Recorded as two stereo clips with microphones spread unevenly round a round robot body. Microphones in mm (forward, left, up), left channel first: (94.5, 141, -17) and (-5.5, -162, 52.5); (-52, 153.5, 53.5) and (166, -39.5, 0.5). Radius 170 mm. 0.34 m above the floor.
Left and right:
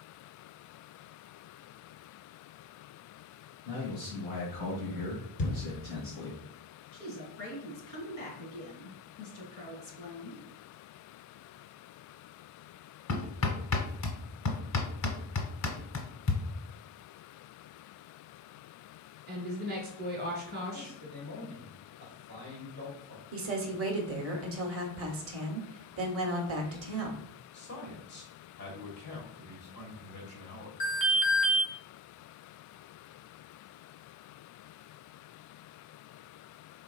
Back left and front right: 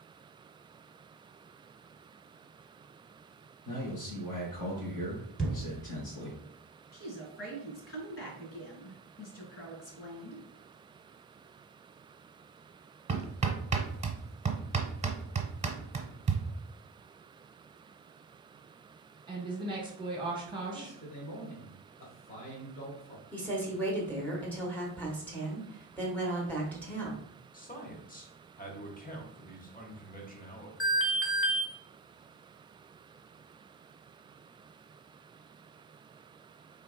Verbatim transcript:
Now you'll see why I called you here, he said tensely. She's afraid he's coming back again, Mister Crow explained. And is the next boy Oshkosh? A fine dog. He says he waited there until half past ten, then went on back to town. Science had to account for these unconventionalities.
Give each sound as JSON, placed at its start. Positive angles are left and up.
{"t": 3.6, "sound": "a man speaking", "azimuth_deg": 130, "distance_m": 2.0}
{"t": 5.4, "sound": "a thud", "azimuth_deg": 50, "distance_m": 1.1}
{"t": 6.9, "sound": "a woman speaking", "azimuth_deg": 95, "distance_m": 2.0}
{"t": 13.1, "sound": "hammering", "azimuth_deg": 25, "distance_m": 1.1}
{"t": 19.3, "sound": "a woman speaking", "azimuth_deg": -55, "distance_m": 1.3}
{"t": 20.7, "sound": "a man speaking", "azimuth_deg": 125, "distance_m": 1.9}
{"t": 23.3, "sound": "a woman speaking", "azimuth_deg": -120, "distance_m": 0.9}
{"t": 27.5, "sound": "a man speaking", "azimuth_deg": 75, "distance_m": 1.2}
{"t": 30.8, "sound": "an alarm", "azimuth_deg": 85, "distance_m": 1.4}